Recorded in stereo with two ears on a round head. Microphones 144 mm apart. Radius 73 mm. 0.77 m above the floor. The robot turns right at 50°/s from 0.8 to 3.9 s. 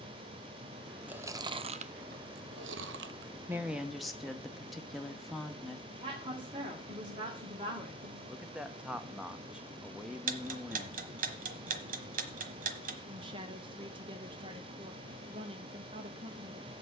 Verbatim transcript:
Mary understood the particular fondness. Cat caught a sparrow and was about to devour it. Look at that top notch, a waving in the wind. In the shadows, three together started forth, running from out of company.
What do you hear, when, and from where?
1.1 s chewing: 10° right (ahead or behind), 0.6 m; by 3.3 s 60° right (ahead or behind), 0.6 m
3.5 s a woman speaking: 15° right (ahead or behind), 1.0 m; by 5.8 s centre (ahead or behind), 1.0 m
5.9 s a woman speaking: 35° right (ahead or behind), 2 m
8.3 s a man speaking: 5° right (ahead or behind), 0.8 m
10.3 s ticking: 55° right (ahead or behind), 1.2 m
13.1 s a woman speaking: 30° right (ahead or behind), 1.0 m